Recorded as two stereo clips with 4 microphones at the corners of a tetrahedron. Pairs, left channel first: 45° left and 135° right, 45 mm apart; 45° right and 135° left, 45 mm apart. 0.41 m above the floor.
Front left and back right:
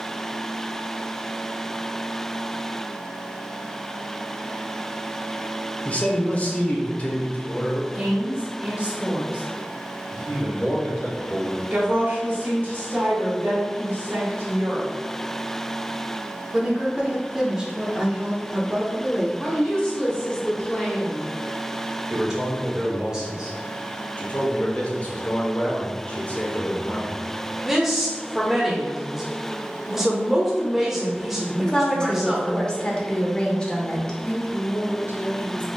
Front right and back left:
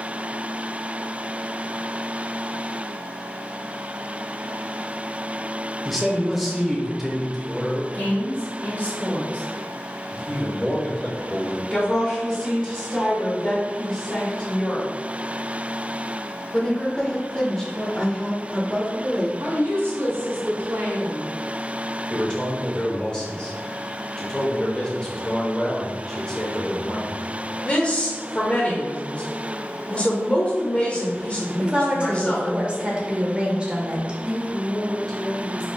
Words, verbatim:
He said he must see you continue to order games and scores. Even more technical. Gavroche was seen to stagger, then he sank to Europe. When the group had finished what I had above the lake, how useless is the plane? They were talking of their losses. She told me her business was going well, and she had saved a little money. This, for many reasons, was a most amazing piece of news. Flower tables, of course, had to be arranged on that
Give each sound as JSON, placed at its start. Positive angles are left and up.
{"t": 5.8, "sound": "a man speaking", "azimuth_deg": 50, "distance_m": 0.9}
{"t": 7.9, "sound": "a woman speaking", "azimuth_deg": -80, "distance_m": 1.6}
{"t": 10.1, "sound": "a man speaking", "azimuth_deg": 40, "distance_m": 1.5}
{"t": 11.7, "sound": "a woman speaking", "azimuth_deg": -110, "distance_m": 1.7}
{"t": 16.5, "sound": "a woman speaking", "azimuth_deg": -95, "distance_m": 0.9}
{"t": 19.4, "sound": "a woman speaking", "azimuth_deg": 115, "distance_m": 1.5}
{"t": 22.1, "sound": "a man speaking", "azimuth_deg": -90, "distance_m": 1.3}
{"t": 24.2, "sound": "a man speaking", "azimuth_deg": 20, "distance_m": 0.9}
{"t": 27.6, "sound": "a woman speaking", "azimuth_deg": -60, "distance_m": 0.9}
{"t": 31.6, "sound": "a woman speaking", "azimuth_deg": 95, "distance_m": 0.9}
{"t": 34.2, "sound": "a woman speaking", "azimuth_deg": -115, "distance_m": 1.7}